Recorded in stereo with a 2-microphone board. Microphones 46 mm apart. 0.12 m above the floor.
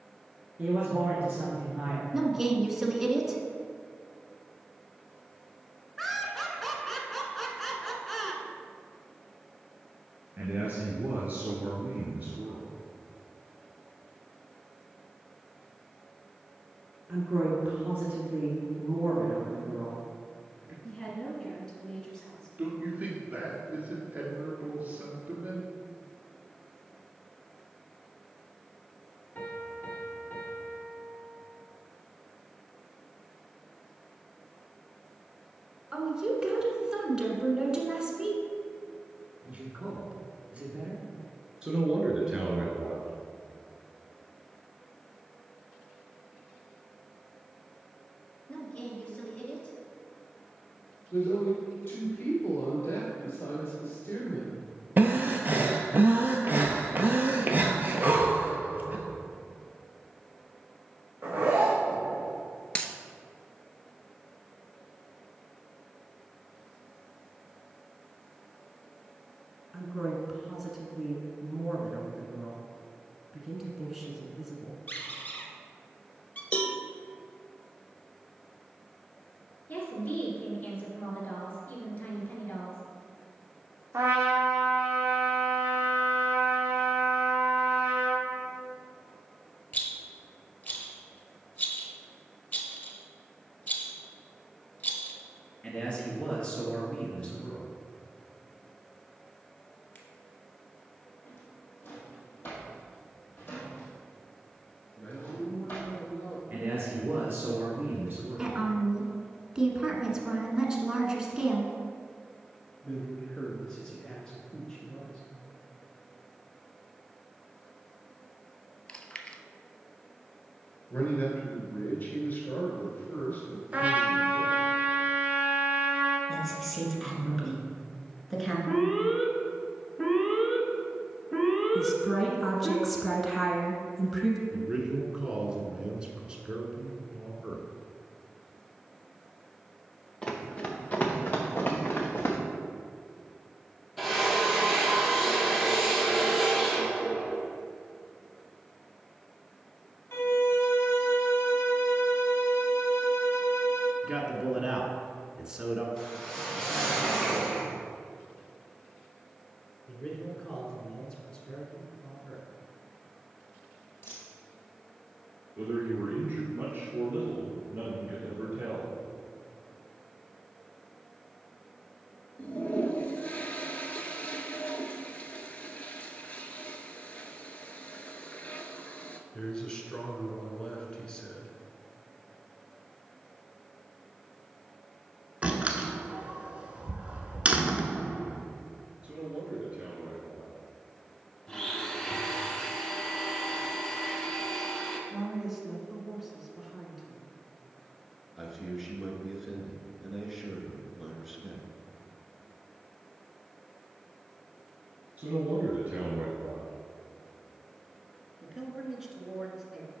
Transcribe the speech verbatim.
He was born into something higher. No game, you silly idiot. And as he was, so are we in this world. I'm growing positively morbid over the girl. He had no ear to the Major's house. Don't you think that is an admirable sentiment? Oh, you go to thunder, Bruno Gillespie. And your cold. Is it better? So no wonder the town went wild. No game, you silly idiot. There's only two people on deck besides the steerman. I'm growing positively morbid over the girl. I begin to think she's invisible. Yes, indeed, came the answer from all the dolls, even the tiny penny dolls. And as he was, so are we in this world. And as he was, so are we in this world. At Armwood, the apartments were on a much larger scale. Billy heard Sissy ask who she was. Running up to the bridge, he was startled at first, but that succeeds admirably. The camera. These bright objects spread higher and proved the original cause of man's prosperity on Earth. Got the bullet out. It's sewed up. The original cause of man's prosperity on Earth. Whether he were injured much or little, none could ever tell. There's a stronger one left, he said. So no wonder the town went wild. Marius left the horses behind him. I fear she might be offended, and I assure her of my respect. So no wonder the town went wild. The pilgrimage towards a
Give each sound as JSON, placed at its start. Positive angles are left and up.
{"t": 0.6, "sound": "a man speaking", "side_deg": -35, "distance_m": 1.4}
{"t": 2.1, "sound": "a woman speaking", "side_deg": -10, "distance_m": 1.1}
{"t": 6.0, "sound": "laughter", "side_deg": 5, "distance_m": 1.1}
{"t": 10.4, "sound": "a man speaking", "side_deg": -40, "distance_m": 1.8}
{"t": 17.1, "sound": "a woman speaking", "side_deg": -40, "distance_m": 1.4}
{"t": 20.8, "sound": "a woman speaking", "side_deg": 15, "distance_m": 1.5}
{"t": 22.6, "sound": "a man speaking", "side_deg": -35, "distance_m": 1.9}
{"t": 29.4, "sound": "a piano", "side_deg": 50, "distance_m": 1.5}
{"t": 35.9, "sound": "a woman speaking", "side_deg": -20, "distance_m": 1.3}
{"t": 39.4, "sound": "a man speaking", "side_deg": -30, "distance_m": 1.5}
{"t": 41.6, "sound": "a man speaking", "side_deg": -15, "distance_m": 1.8}
{"t": 48.5, "sound": "a woman speaking", "side_deg": 30, "distance_m": 1.7}
{"t": 51.1, "sound": "a woman speaking", "side_deg": 50, "distance_m": 1.8}
{"t": 55.0, "sound": "breathing", "side_deg": -45, "distance_m": 0.8}
{"t": 61.2, "sound": "a zipper", "side_deg": -55, "distance_m": 2.5}
{"t": 62.8, "sound": "a dropped coin", "side_deg": 30, "distance_m": 0.5}
{"t": 69.7, "sound": "a woman speaking", "side_deg": -5, "distance_m": 1.5}
{"t": 74.9, "sound": "a squeak", "side_deg": 40, "distance_m": 0.9}
{"t": 76.5, "sound": "a cowbell", "side_deg": 30, "distance_m": 0.7}
{"t": 79.7, "sound": "a woman speaking", "side_deg": 45, "distance_m": 1.9}
{"t": 83.9, "sound": "a trumpet", "side_deg": -75, "distance_m": 1.7}
{"t": 89.7, "sound": "a rattle", "side_deg": 40, "distance_m": 0.9}
{"t": 95.6, "sound": "a man speaking", "side_deg": 25, "distance_m": 2.0}
{"t": 100.0, "sound": "a finger snap", "side_deg": 40, "distance_m": 1.3}
{"t": 101.2, "sound": "a drawer", "side_deg": 45, "distance_m": 2.5}
{"t": 105.0, "sound": "a man speaking", "side_deg": 25, "distance_m": 1.5}
{"t": 106.5, "sound": "a man speaking", "side_deg": -45, "distance_m": 1.5}
{"t": 108.4, "sound": "a woman speaking", "side_deg": -20, "distance_m": 1.1}
{"t": 112.8, "sound": "a man speaking", "side_deg": 20, "distance_m": 1.5}
{"t": 118.9, "sound": "chewing", "side_deg": 25, "distance_m": 0.5}
{"t": 120.9, "sound": "a man speaking", "side_deg": 45, "distance_m": 1.8}
{"t": 123.7, "sound": "a trumpet", "side_deg": -35, "distance_m": 1.3}
{"t": 126.3, "sound": "a woman speaking", "side_deg": 5, "distance_m": 1.8}
{"t": 128.7, "sound": "an alarm", "side_deg": 5, "distance_m": 0.9}
{"t": 131.8, "sound": "a woman speaking", "side_deg": 5, "distance_m": 1.3}
{"t": 134.5, "sound": "a man speaking", "side_deg": -20, "distance_m": 1.1}
{"t": 140.2, "sound": "running footsteps", "side_deg": 20, "distance_m": 1.4}
{"t": 144.0, "sound": "a drill", "side_deg": 0, "distance_m": 1.5}
{"t": 150.1, "sound": "a violin", "side_deg": 70, "distance_m": 0.6}
{"t": 154.0, "sound": "a man speaking", "side_deg": -20, "distance_m": 1.3}
{"t": 156.0, "sound": "a whoosh", "side_deg": 15, "distance_m": 2.5}
{"t": 159.9, "sound": "a man speaking", "side_deg": 20, "distance_m": 1.3}
{"t": 164.0, "sound": "a dropped coin", "side_deg": 70, "distance_m": 1.8}
{"t": 165.6, "sound": "a man speaking", "side_deg": -50, "distance_m": 2.0}
{"t": 172.4, "sound": "a toilet flushing", "side_deg": 35, "distance_m": 0.5}
{"t": 179.3, "sound": "a man speaking", "side_deg": 20, "distance_m": 1.2}
{"t": 185.4, "sound": "a door slam", "side_deg": -30, "distance_m": 0.9}
{"t": 189.0, "sound": "a man speaking", "side_deg": -30, "distance_m": 2.5}
{"t": 191.5, "sound": "a blender", "side_deg": 15, "distance_m": 1.1}
{"t": 195.1, "sound": "a woman speaking", "side_deg": -5, "distance_m": 1.2}
{"t": 198.4, "sound": "a man speaking", "side_deg": 0, "distance_m": 1.3}
{"t": 205.2, "sound": "a man speaking", "side_deg": -40, "distance_m": 1.4}
{"t": 208.4, "sound": "a woman speaking", "side_deg": -5, "distance_m": 1.4}